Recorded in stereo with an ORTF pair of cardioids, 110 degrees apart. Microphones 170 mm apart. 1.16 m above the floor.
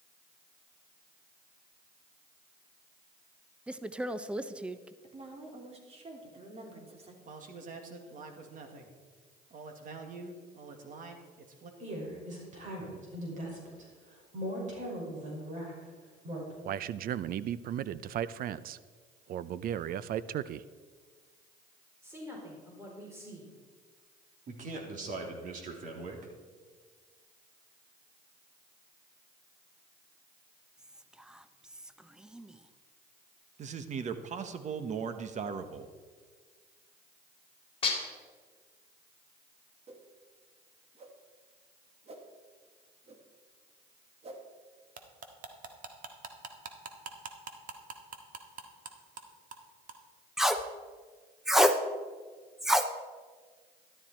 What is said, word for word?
This maternal solicitude. But now I almost shrink at the remembrance of such. While she was absent, life was nothing. All its value, all its light, its flame. Fear is a tyrant and a despot, more terrible than the rack, more. Why should Germany be permitted to fight France, or Bulgaria fight Turkey? See nothing of what we see. We can't decide it, Mister Fenwick. Stop screaming. This is neither possible nor desirable.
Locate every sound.
3.7 s a woman speaking: 5° right, 0.7 m
5.0 s a woman speaking: 35° right, 3 m
7.2 s a man speaking: 55° right, 2 m
11.8 s a woman speaking: 45° right, 6 m
16.6 s a man speaking: 60° right, 0.6 m
22.0 s a woman speaking: 15° right, 4.5 m
24.5 s a man speaking: 50° right, 3 m
30.8 s whispering: 5° right, 0.8 m
33.6 s a man speaking: 45° right, 1.2 m
37.8 s dishes clattering: 30° left, 2.5 m
39.9 s a whoosh: 40° right, 2.0 m
45.0 s cutlery clinking: 50° right, 1.6 m
50.4 s tape being pulled: straight ahead, 0.9 m